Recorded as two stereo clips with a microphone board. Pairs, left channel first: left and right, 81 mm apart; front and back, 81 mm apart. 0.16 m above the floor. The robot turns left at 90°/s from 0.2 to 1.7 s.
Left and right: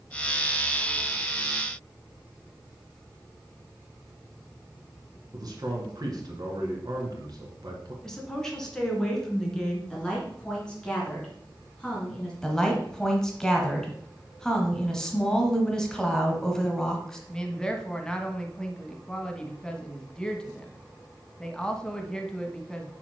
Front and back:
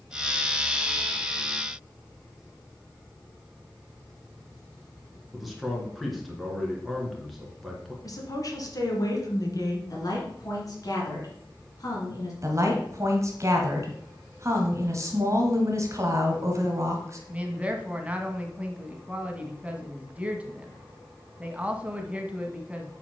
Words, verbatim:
Well, the strong priest had already armed himself by point. I suppose she'll stay away from the gate. The light points gathered, hung in a, the light points gathered, hung in a small luminous cloud over the rocks. Men therefore not only cling to equality because it is dear to them, they also adhere to it because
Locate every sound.
5.3 s a man speaking: 90° right, 2.5 m
8.0 s a woman speaking: 10° left, 2.0 m
9.9 s a woman speaking: 15° left, 2.5 m
12.4 s a woman speaking: 170° left, 1.8 m
17.3 s a man speaking: 145° left, 1.1 m